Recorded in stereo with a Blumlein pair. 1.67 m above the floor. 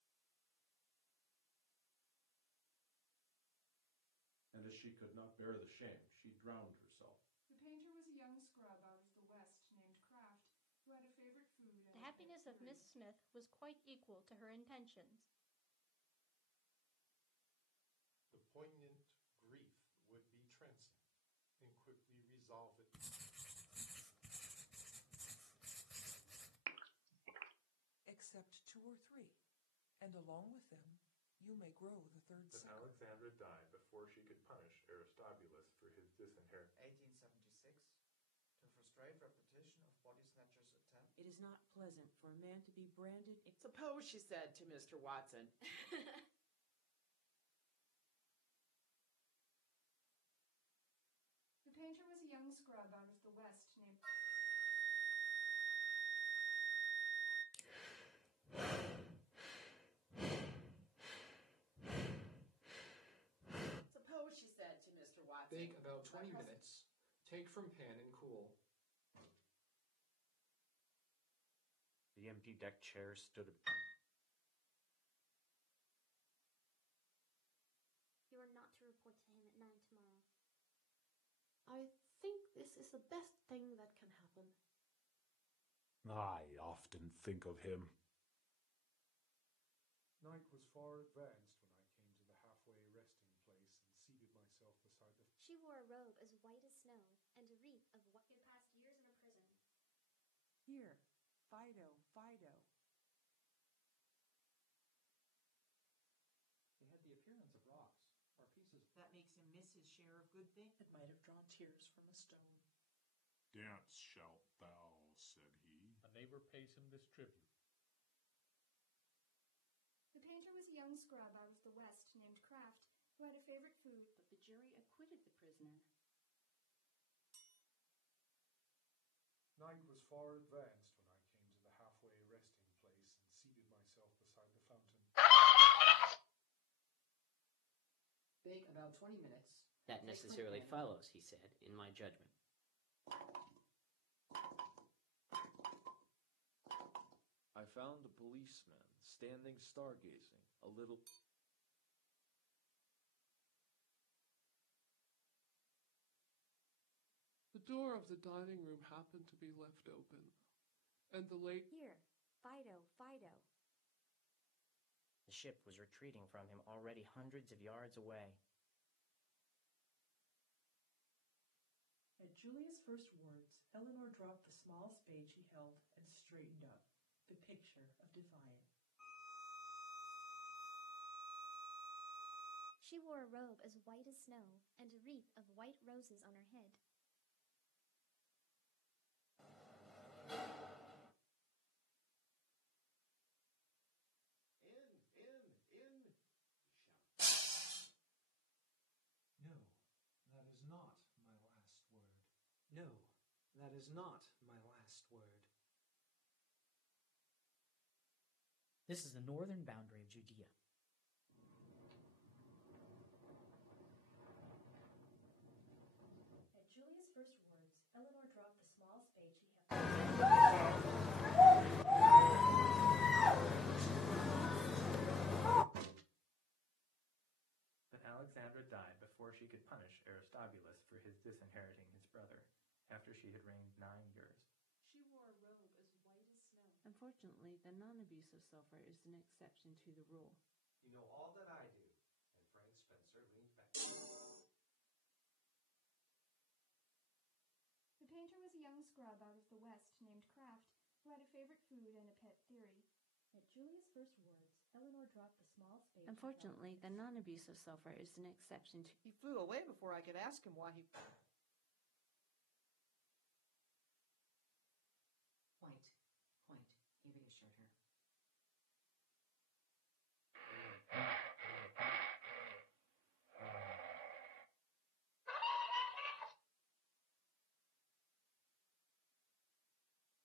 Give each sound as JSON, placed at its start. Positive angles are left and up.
{"t": 4.5, "sound": "a man speaking", "azimuth_deg": -70, "distance_m": 1.2}
{"t": 7.5, "sound": "a woman speaking", "azimuth_deg": -65, "distance_m": 2.5}
{"t": 11.9, "sound": "a woman speaking", "azimuth_deg": 0, "distance_m": 0.8}
{"t": 18.3, "sound": "a man speaking", "azimuth_deg": -40, "distance_m": 1.9}
{"t": 22.9, "sound": "writing", "azimuth_deg": -5, "distance_m": 0.9}
{"t": 26.7, "sound": "a gasp", "azimuth_deg": -55, "distance_m": 0.5}
{"t": 28.1, "sound": "a woman speaking", "azimuth_deg": 60, "distance_m": 0.5}
{"t": 32.5, "sound": "a man speaking", "azimuth_deg": -45, "distance_m": 2.0}
{"t": 36.8, "sound": "a man speaking", "azimuth_deg": -40, "distance_m": 2.0}
{"t": 41.2, "sound": "a woman speaking", "azimuth_deg": -55, "distance_m": 0.6}
{"t": 43.6, "sound": "a woman speaking", "azimuth_deg": -25, "distance_m": 0.9}
{"t": 45.6, "sound": "laughter", "azimuth_deg": -35, "distance_m": 1.1}
{"t": 51.6, "sound": "a woman speaking", "azimuth_deg": -60, "distance_m": 2.5}
{"t": 54.0, "sound": "a flute", "azimuth_deg": -20, "distance_m": 1.4}
{"t": 57.5, "sound": "breathing", "azimuth_deg": 5, "distance_m": 0.6}
{"t": 63.9, "sound": "a woman speaking", "azimuth_deg": -65, "distance_m": 2.5}
{"t": 65.5, "sound": "a man speaking", "azimuth_deg": -40, "distance_m": 1.8}
{"t": 69.1, "sound": "a crack", "azimuth_deg": -60, "distance_m": 1.4}
{"t": 72.2, "sound": "a man speaking", "azimuth_deg": -10, "distance_m": 0.8}
{"t": 73.7, "sound": "a piano", "azimuth_deg": -20, "distance_m": 1.2}
{"t": 78.3, "sound": "a woman speaking", "azimuth_deg": -20, "distance_m": 0.8}
{"t": 81.7, "sound": "a woman speaking", "azimuth_deg": -30, "distance_m": 1.1}
{"t": 86.0, "sound": "a man speaking", "azimuth_deg": 5, "distance_m": 0.6}
{"t": 90.2, "sound": "a man speaking", "azimuth_deg": -30, "distance_m": 1.5}
{"t": 95.4, "sound": "a woman speaking", "azimuth_deg": -25, "distance_m": 0.9}
{"t": 98.3, "sound": "a woman speaking", "azimuth_deg": -65, "distance_m": 2.5}
{"t": 100.7, "sound": "a woman speaking", "azimuth_deg": -45, "distance_m": 0.7}
{"t": 106.8, "sound": "a man speaking", "azimuth_deg": -55, "distance_m": 1.0}
{"t": 109.0, "sound": "a woman speaking", "azimuth_deg": -20, "distance_m": 2.0}
{"t": 110.8, "sound": "a woman speaking", "azimuth_deg": -50, "distance_m": 0.9}
{"t": 113.5, "sound": "a man speaking", "azimuth_deg": 5, "distance_m": 0.9}
{"t": 116.0, "sound": "a man speaking", "azimuth_deg": 35, "distance_m": 0.5}
{"t": 120.1, "sound": "a woman speaking", "azimuth_deg": -70, "distance_m": 0.8}
{"t": 124.2, "sound": "a woman speaking", "azimuth_deg": -35, "distance_m": 1.0}
{"t": 127.3, "sound": "a chime", "azimuth_deg": -40, "distance_m": 2.0}
{"t": 129.6, "sound": "a man speaking", "azimuth_deg": -35, "distance_m": 1.9}
{"t": 135.2, "sound": "a scream", "azimuth_deg": 40, "distance_m": 0.5}
{"t": 138.4, "sound": "a man speaking", "azimuth_deg": -55, "distance_m": 1.1}
{"t": 139.9, "sound": "a man speaking", "azimuth_deg": -20, "distance_m": 0.8}
{"t": 143.1, "sound": "knocking", "azimuth_deg": -55, "distance_m": 0.6}
{"t": 147.6, "sound": "a man speaking", "azimuth_deg": -50, "distance_m": 0.6}
{"t": 151.1, "sound": "a bell", "azimuth_deg": -35, "distance_m": 0.6}
{"t": 157.5, "sound": "a woman speaking", "azimuth_deg": -45, "distance_m": 0.6}
{"t": 161.7, "sound": "a woman speaking", "azimuth_deg": 0, "distance_m": 0.6}
{"t": 165.3, "sound": "a man speaking", "azimuth_deg": 5, "distance_m": 0.6}
{"t": 172.2, "sound": "a woman speaking", "azimuth_deg": -60, "distance_m": 1.4}
{"t": 179.0, "sound": "a violin", "azimuth_deg": 5, "distance_m": 0.9}
{"t": 182.8, "sound": "a woman speaking", "azimuth_deg": -35, "distance_m": 0.5}
{"t": 189.4, "sound": "a sliding door", "azimuth_deg": -5, "distance_m": 0.9}
{"t": 194.6, "sound": "a man speaking", "azimuth_deg": -60, "distance_m": 1.6}
{"t": 197.2, "sound": "breaking glass", "azimuth_deg": -60, "distance_m": 2.5}
{"t": 199.4, "sound": "a man speaking", "azimuth_deg": -25, "distance_m": 2.0}
{"t": 202.7, "sound": "a man speaking", "azimuth_deg": -35, "distance_m": 1.2}
{"t": 208.9, "sound": "a man speaking", "azimuth_deg": 15, "distance_m": 0.6}
{"t": 211.3, "sound": "snoring", "azimuth_deg": -65, "distance_m": 1.5}
{"t": 216.5, "sound": "a woman speaking", "azimuth_deg": -70, "distance_m": 2.5}
{"t": 219.7, "sound": "a scream", "azimuth_deg": 15, "distance_m": 0.6}
{"t": 225.7, "sound": "a crack", "azimuth_deg": -50, "distance_m": 0.7}
{"t": 227.9, "sound": "a man speaking", "azimuth_deg": -55, "distance_m": 0.9}
{"t": 234.8, "sound": "a woman speaking", "azimuth_deg": -55, "distance_m": 1.9}
{"t": 236.8, "sound": "a woman speaking", "azimuth_deg": -10, "distance_m": 0.5}
{"t": 240.8, "sound": "a man speaking", "azimuth_deg": -70, "distance_m": 2.5}
{"t": 243.7, "sound": "a chime", "azimuth_deg": -70, "distance_m": 1.4}
{"t": 248.0, "sound": "a woman speaking", "azimuth_deg": 0, "distance_m": 1.0}
{"t": 253.3, "sound": "a woman speaking", "azimuth_deg": -55, "distance_m": 0.8}
{"t": 256.1, "sound": "a woman speaking", "azimuth_deg": -15, "distance_m": 0.5}
{"t": 259.1, "sound": "a man speaking", "azimuth_deg": -50, "distance_m": 0.5}
{"t": 260.9, "sound": "a gunshot", "azimuth_deg": -65, "distance_m": 2.5}
{"t": 265.6, "sound": "a woman speaking", "azimuth_deg": -60, "distance_m": 0.8}
{"t": 270.4, "sound": "breathing", "azimuth_deg": -50, "distance_m": 0.6}
{"t": 275.3, "sound": "a scream", "azimuth_deg": -5, "distance_m": 0.7}